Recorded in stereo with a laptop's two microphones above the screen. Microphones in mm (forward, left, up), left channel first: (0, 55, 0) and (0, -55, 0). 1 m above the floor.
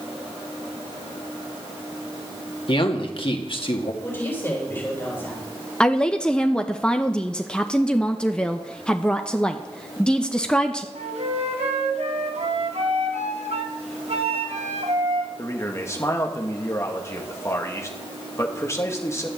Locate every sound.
2.7 s a man speaking: 50° left (ahead or behind), 1.8 m
4.0 s a woman speaking: 20° left (ahead or behind), 3.5 m
5.8 s a woman speaking: 10° left (ahead or behind), 0.8 m
10.9 s a flute: 75° right (ahead or behind), 1.9 m
15.4 s a man speaking: 25° left (ahead or behind), 1.4 m